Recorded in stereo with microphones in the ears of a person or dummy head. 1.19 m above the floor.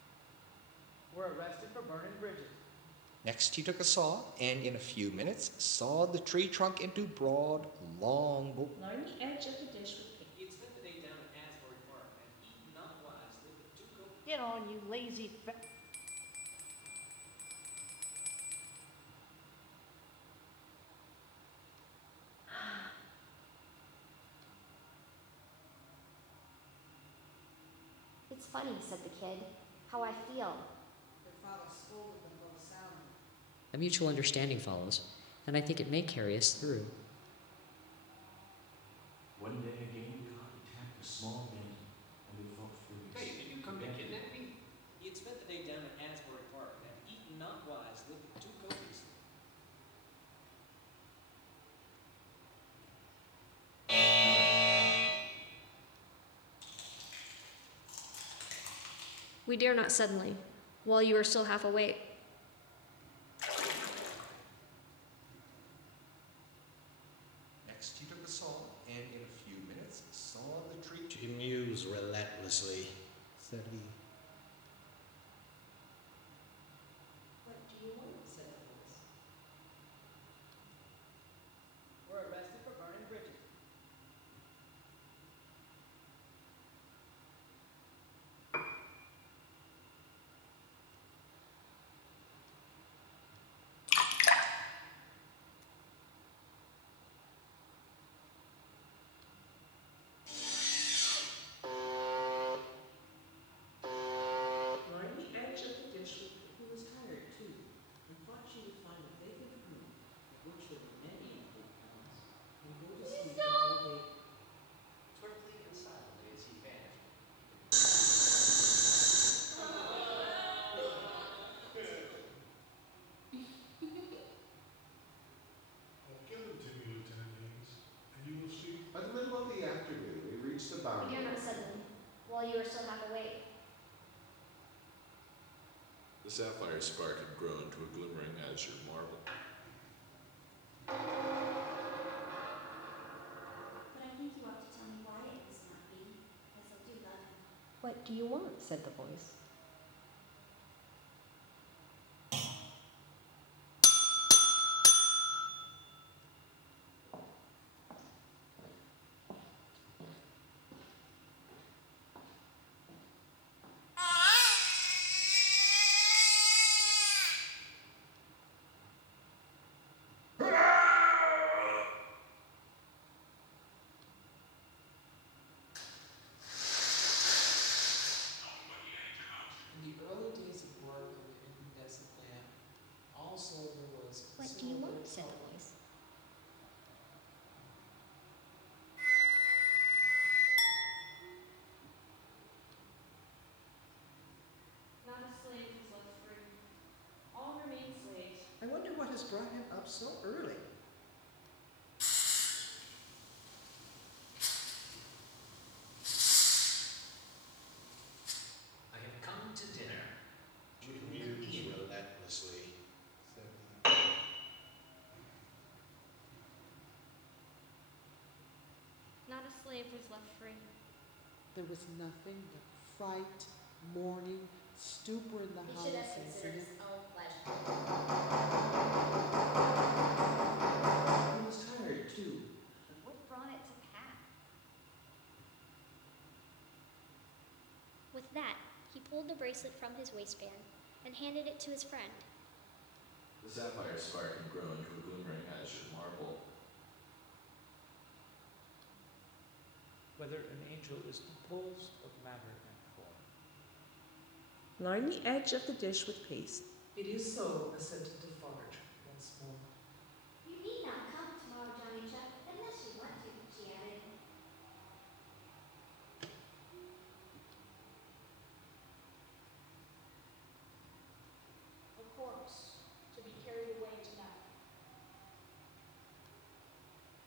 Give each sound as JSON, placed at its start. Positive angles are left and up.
{"t": 1.1, "sound": "a man speaking", "side_deg": 15, "distance_m": 1.4}
{"t": 3.2, "sound": "a man speaking", "side_deg": -40, "distance_m": 0.6}
{"t": 8.8, "sound": "a woman speaking", "side_deg": -30, "distance_m": 1.7}
{"t": 10.3, "sound": "a man speaking", "side_deg": 10, "distance_m": 5.5}
{"t": 14.3, "sound": "a woman speaking", "side_deg": 15, "distance_m": 0.8}
{"t": 15.6, "sound": "a bell", "side_deg": -5, "distance_m": 0.6}
{"t": 22.5, "sound": "breathing", "side_deg": 15, "distance_m": 0.8}
{"t": 28.3, "sound": "a woman speaking", "side_deg": -15, "distance_m": 1.0}
{"t": 31.2, "sound": "a woman speaking", "side_deg": 55, "distance_m": 1.8}
{"t": 33.7, "sound": "a man speaking", "side_deg": 60, "distance_m": 0.6}
{"t": 39.4, "sound": "a man speaking", "side_deg": 5, "distance_m": 3.0}
{"t": 43.1, "sound": "a man speaking", "side_deg": 10, "distance_m": 4.0}
{"t": 45.0, "sound": "a man speaking", "side_deg": 40, "distance_m": 2.5}
{"t": 48.4, "sound": "a drawer", "side_deg": 35, "distance_m": 0.8}
{"t": 53.9, "sound": "a buzzer", "side_deg": 5, "distance_m": 2.5}
{"t": 56.6, "sound": "crushing", "side_deg": 65, "distance_m": 2.0}
{"t": 59.5, "sound": "a woman speaking", "side_deg": 55, "distance_m": 0.5}
{"t": 63.4, "sound": "a splash", "side_deg": 85, "distance_m": 1.0}
{"t": 67.7, "sound": "a man speaking", "side_deg": -80, "distance_m": 1.5}
{"t": 71.1, "sound": "a man speaking", "side_deg": 30, "distance_m": 0.8}
{"t": 77.5, "sound": "a woman speaking", "side_deg": 85, "distance_m": 4.0}
{"t": 82.1, "sound": "a man speaking", "side_deg": -25, "distance_m": 1.5}
{"t": 88.5, "sound": "a piano", "side_deg": 15, "distance_m": 0.8}
{"t": 93.9, "sound": "dripping", "side_deg": 60, "distance_m": 0.6}
{"t": 100.3, "sound": "a zipper", "side_deg": 15, "distance_m": 3.0}
{"t": 101.6, "sound": "a buzzer", "side_deg": -15, "distance_m": 0.8}
{"t": 104.8, "sound": "a woman speaking", "side_deg": 80, "distance_m": 4.0}
{"t": 106.6, "sound": "a woman speaking", "side_deg": 75, "distance_m": 1.9}
{"t": 113.0, "sound": "crying", "side_deg": -10, "distance_m": 3.5}
{"t": 115.2, "sound": "a man speaking", "side_deg": 15, "distance_m": 5.5}
{"t": 117.7, "sound": "boiling", "side_deg": -75, "distance_m": 1.4}
{"t": 119.4, "sound": "laughter", "side_deg": -20, "distance_m": 2.0}
{"t": 123.3, "sound": "a giggle", "side_deg": -35, "distance_m": 2.5}
{"t": 126.0, "sound": "a man speaking", "side_deg": 40, "distance_m": 5.0}
{"t": 128.9, "sound": "a man speaking", "side_deg": -20, "distance_m": 2.0}
{"t": 131.0, "sound": "a woman speaking", "side_deg": -10, "distance_m": 3.0}
{"t": 136.2, "sound": "a man speaking", "side_deg": -65, "distance_m": 1.4}
{"t": 139.3, "sound": "a squeak", "side_deg": -15, "distance_m": 1.6}
{"t": 143.9, "sound": "a woman speaking", "side_deg": 60, "distance_m": 2.5}
{"t": 147.8, "sound": "a woman speaking", "side_deg": -20, "distance_m": 0.7}
{"t": 152.3, "sound": "a clunk", "side_deg": -45, "distance_m": 1.2}
{"t": 153.8, "sound": "a buzzer", "side_deg": 15, "distance_m": 0.6}
{"t": 157.1, "sound": "footsteps", "side_deg": 0, "distance_m": 3.5}
{"t": 164.0, "sound": "a baby crying", "side_deg": 20, "distance_m": 1.0}
{"t": 170.4, "sound": "a scream", "side_deg": -40, "distance_m": 2.0}
{"t": 175.8, "sound": "crumpling", "side_deg": 80, "distance_m": 3.0}
{"t": 178.4, "sound": "whispering", "side_deg": 40, "distance_m": 3.5}
{"t": 179.7, "sound": "a woman speaking", "side_deg": 30, "distance_m": 6.0}
{"t": 184.4, "sound": "a woman speaking", "side_deg": -55, "distance_m": 1.2}
{"t": 189.0, "sound": "a flute", "side_deg": 35, "distance_m": 5.5}
{"t": 190.6, "sound": "a clink", "side_deg": 50, "distance_m": 1.1}
{"t": 195.0, "sound": "a woman speaking", "side_deg": -15, "distance_m": 3.5}
{"t": 198.6, "sound": "a man speaking", "side_deg": 60, "distance_m": 1.5}
{"t": 202.0, "sound": "a hiss", "side_deg": 55, "distance_m": 3.5}
{"t": 208.9, "sound": "a man speaking", "side_deg": 25, "distance_m": 4.5}
{"t": 210.8, "sound": "a man speaking", "side_deg": 0, "distance_m": 3.0}
{"t": 213.8, "sound": "a piano", "side_deg": -5, "distance_m": 1.9}
{"t": 219.3, "sound": "a woman speaking", "side_deg": -5, "distance_m": 0.9}
{"t": 221.6, "sound": "a woman speaking", "side_deg": 25, "distance_m": 0.7}
{"t": 225.7, "sound": "a woman speaking", "side_deg": -40, "distance_m": 1.7}
{"t": 227.4, "sound": "hammering", "side_deg": 5, "distance_m": 4.0}
{"t": 231.3, "sound": "a woman speaking", "side_deg": 30, "distance_m": 4.0}
{"t": 233.0, "sound": "a woman speaking", "side_deg": -5, "distance_m": 1.8}
{"t": 238.1, "sound": "a woman speaking", "side_deg": -40, "distance_m": 0.6}
{"t": 243.4, "sound": "a man speaking", "side_deg": 20, "distance_m": 2.5}
{"t": 250.2, "sound": "a man speaking", "side_deg": 15, "distance_m": 1.2}
{"t": 254.8, "sound": "a woman speaking", "side_deg": 10, "distance_m": 0.5}
{"t": 257.0, "sound": "a woman speaking", "side_deg": -5, "distance_m": 4.5}
{"t": 260.4, "sound": "a woman speaking", "side_deg": 35, "distance_m": 4.0}
{"t": 266.2, "sound": "a microwave", "side_deg": -60, "distance_m": 0.7}
{"t": 272.0, "sound": "a woman speaking", "side_deg": 0, "distance_m": 2.0}